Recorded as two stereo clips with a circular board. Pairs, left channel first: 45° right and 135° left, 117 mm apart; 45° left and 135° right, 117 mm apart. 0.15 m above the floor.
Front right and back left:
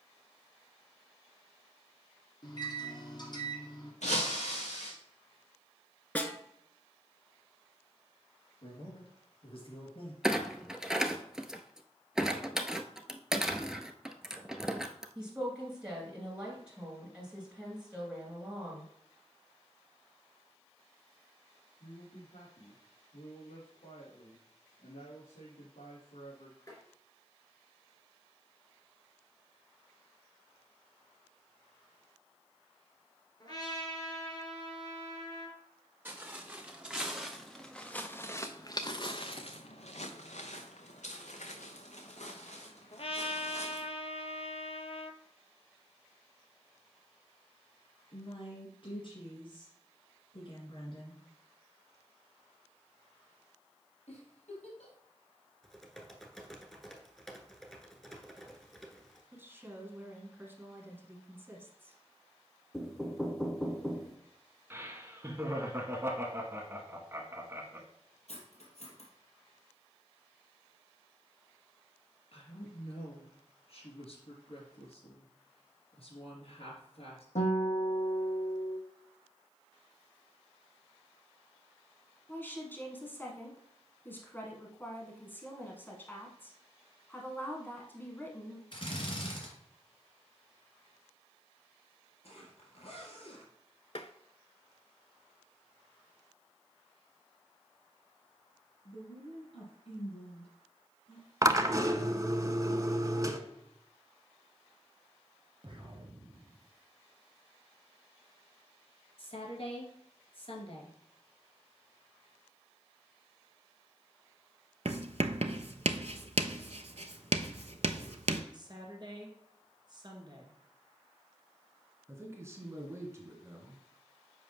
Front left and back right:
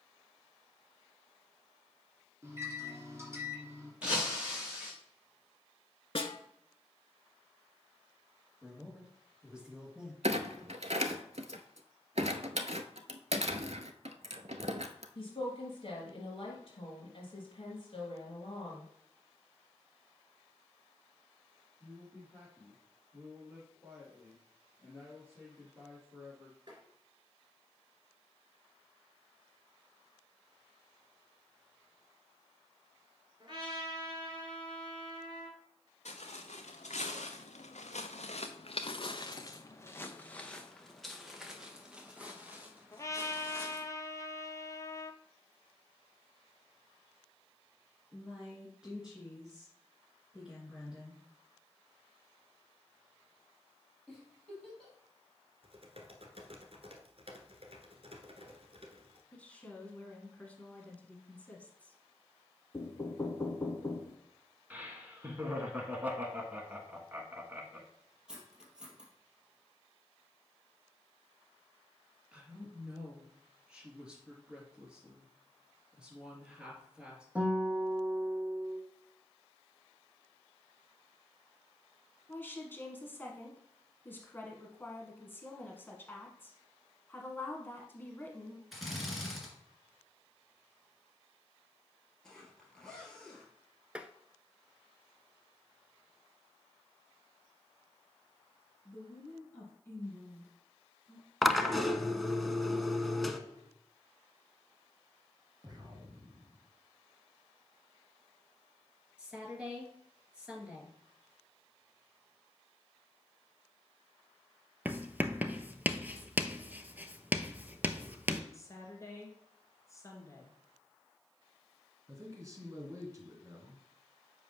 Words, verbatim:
He spoke instead in a light tone as his pen still ran along. You will be happy. We will live quietly, and I will say goodbye forever. My duchies, began Brendan. Which shows wherein personal identity consists. I don't know, she whispered breathlessly, as one half-fast. Why should James the Second, whose credit required the concealment of such acts, have allowed that to be written? The women of England. Saturday, Sunday. Saturday, Sunday. I think you see my way to it now.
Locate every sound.
2.4 s a microwave: 80° right, 1.9 m
4.0 s breaking glass: 55° right, 3 m
6.2 s a snare drum: 30° left, 0.9 m
8.6 s a man speaking: 55° right, 2.5 m
10.2 s a clunk: 140° right, 0.6 m
15.2 s a woman speaking: 55° left, 2 m
21.8 s a man speaking: 65° right, 3.5 m
26.7 s tapping: 100° right, 2.5 m
33.4 s a trumpet: 90° right, 1.8 m
36.0 s footsteps: 65° left, 1.8 m; by 43.9 s 65° right, 3 m
42.9 s a trumpet: 15° right, 0.5 m
48.1 s a woman speaking: 55° right, 2.5 m
54.1 s a giggle: 45° right, 3.5 m
55.6 s typing on a keyboard: 130° right, 1.2 m
59.3 s a woman speaking: 100° left, 1.2 m
62.7 s knocking: 40° left, 0.8 m
64.7 s laughter: 170° left, 1.1 m
68.3 s cutlery clinking: 55° right, 2.5 m
72.3 s a woman speaking: 55° right, 2.5 m
77.3 s a guitar: 55° right, 2.5 m
82.3 s a woman speaking: straight ahead, 1.2 m
88.7 s a drill: 45° right, 2 m
92.2 s a zipper: 40° right, 2 m
94.0 s tapping: 55° right, 0.6 m
98.8 s a woman speaking: 30° right, 3 m
101.4 s a drill: 135° left, 0.6 m
105.6 s an explosion: 175° left, 1.3 m
109.2 s a woman speaking: 55° right, 2.5 m
114.8 s writing: 150° left, 0.6 m
118.5 s a woman speaking: 100° left, 2 m
122.1 s a man speaking: 175° right, 1.8 m